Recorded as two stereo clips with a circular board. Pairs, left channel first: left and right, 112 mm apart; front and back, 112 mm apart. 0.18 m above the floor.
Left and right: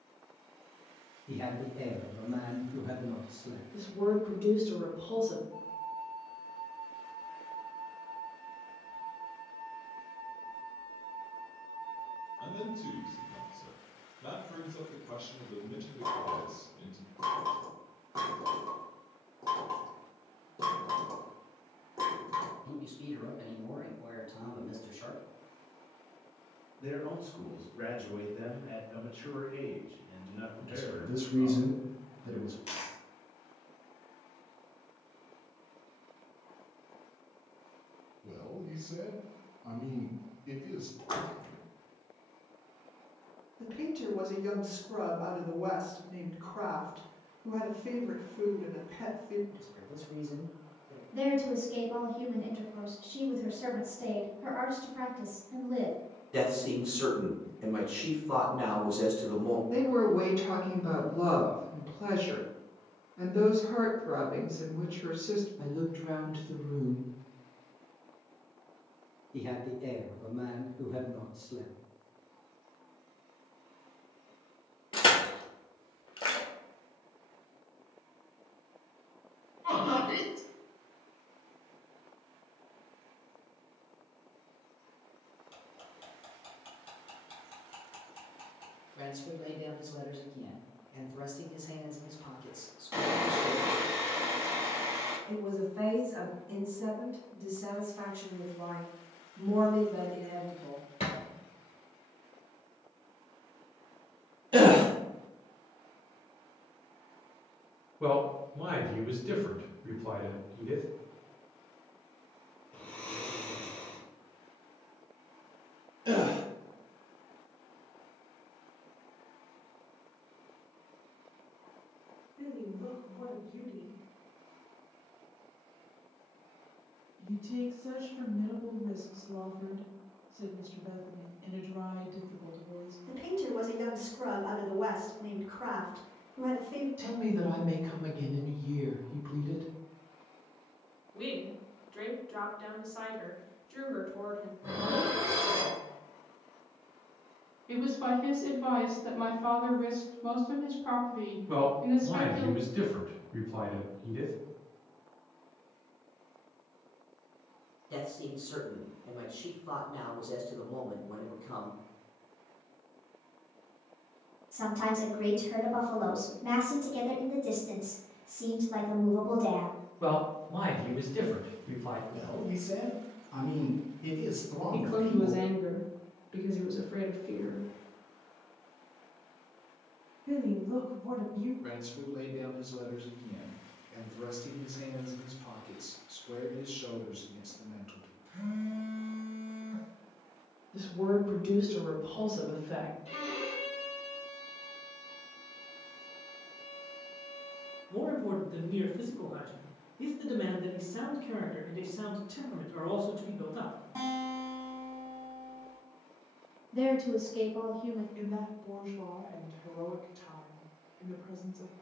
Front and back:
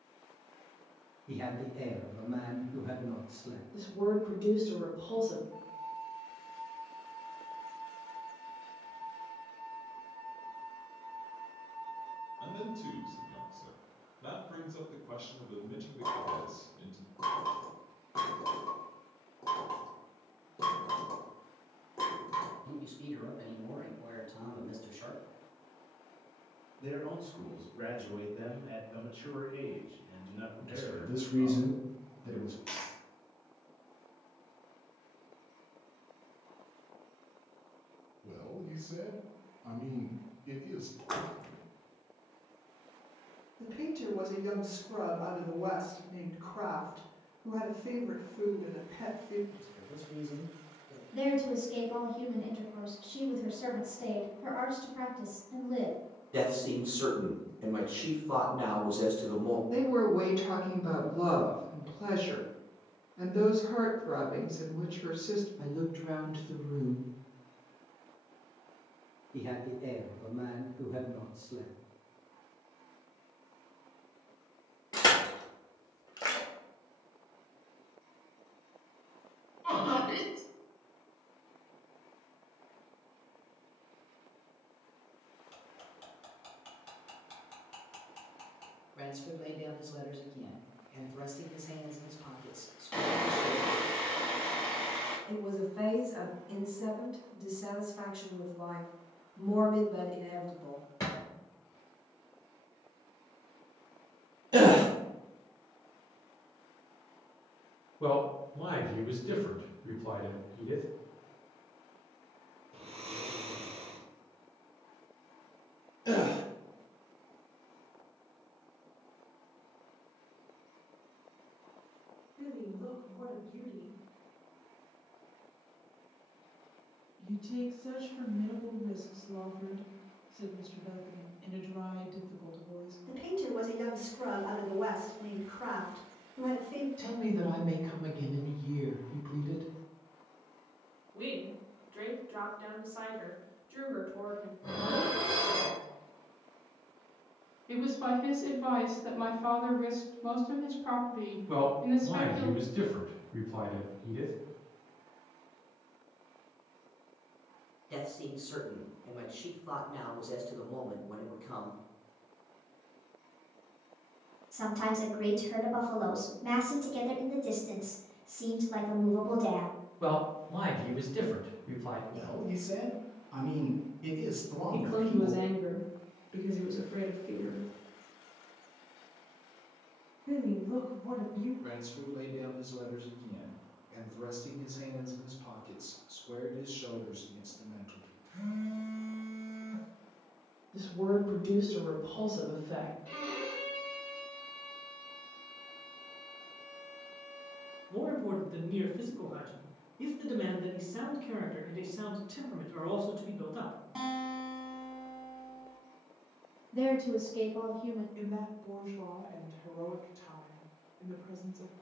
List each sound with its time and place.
1.3 s a man speaking: 85° left, 1.2 m; by 3.6 s 90° right, 1.8 m
3.7 s a woman speaking: 30° left, 1.6 m
5.5 s a flute: 100° right, 1.8 m
12.4 s a man speaking: 85° left, 1.3 m
16.0 s knocking: 45° right, 1.0 m
22.6 s a man speaking: 40° right, 1.6 m
26.8 s a man speaking: 25° left, 1.5 m
30.6 s a man speaking: 45° right, 1.5 m
32.7 s a dropped coin: 80° left, 0.5 m
38.2 s a man speaking: 110° right, 1.5 m
41.0 s a splash: 85° left, 0.6 m
43.6 s a woman speaking: 170° right, 1.4 m
49.5 s a man speaking: 55° right, 1.2 m
51.1 s a woman speaking: 115° right, 1.3 m
56.3 s a man speaking: 160° right, 1.0 m
59.7 s a woman speaking: 35° left, 1.6 m
65.6 s a woman speaking: 50° left, 1.0 m
69.3 s a man speaking: straight ahead, 1.1 m
74.9 s crushing: 50° left, 0.7 m
79.6 s laughter: 80° right, 1.5 m
85.5 s cutlery clinking: 80° left, 1.5 m
89.0 s a man speaking: 80° left, 1.3 m
92.9 s sawing: 65° right, 0.7 m
95.3 s a woman speaking: 110° right, 1.1 m
101.0 s a thud: 60° left, 1.4 m
104.5 s a gasp: 130° right, 0.7 m
108.0 s a man speaking: 5° left, 1.3 m
112.7 s snoring: 170° left, 0.6 m
116.0 s a gasp: 45° right, 0.6 m
122.4 s a woman speaking: 70° left, 1.8 m
127.2 s a woman speaking: 75° right, 1.1 m
133.1 s a woman speaking: 75° right, 1.5 m
137.0 s a woman speaking: 55° right, 1.6 m
141.1 s a woman speaking: 165° left, 1.0 m
144.6 s dishes clattering: 35° right, 1.1 m
147.7 s a woman speaking: 35° left, 1.7 m
151.5 s a man speaking: 120° right, 1.9 m
157.9 s a man speaking: 85° left, 1.2 m
164.5 s a woman speaking: 80° right, 1.3 m
170.0 s a man speaking: 80° left, 1.1 m
172.1 s a man speaking: 85° left, 1.3 m
174.7 s a woman speaking: 35° left, 1.8 m
180.3 s a woman speaking: 45° right, 1.6 m
181.6 s a man speaking: 175° right, 1.4 m
188.2 s a phone buzzing: 145° right, 0.7 m
190.7 s a woman speaking: 160° right, 1.6 m
193.1 s a violin: 75° left, 1.2 m
197.9 s a man speaking: 90° left, 1.7 m
203.9 s a guitar: 100° right, 1.0 m
206.7 s a woman speaking: straight ahead, 1.0 m
208.2 s a woman speaking: 10° left, 1.2 m